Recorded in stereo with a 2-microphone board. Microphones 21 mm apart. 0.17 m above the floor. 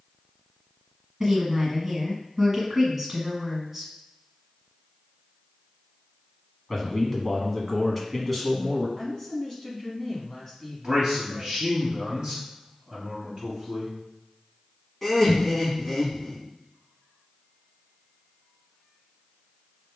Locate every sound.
1.2 s a woman speaking: 15° right (ahead or behind), 1.3 m
6.7 s a man speaking: 5° left (ahead or behind), 1.0 m
9.0 s a woman speaking: 20° left (ahead or behind), 1.2 m
10.8 s a man speaking: 35° right (ahead or behind), 1.9 m
15.0 s laughter: 10° left (ahead or behind), 1.2 m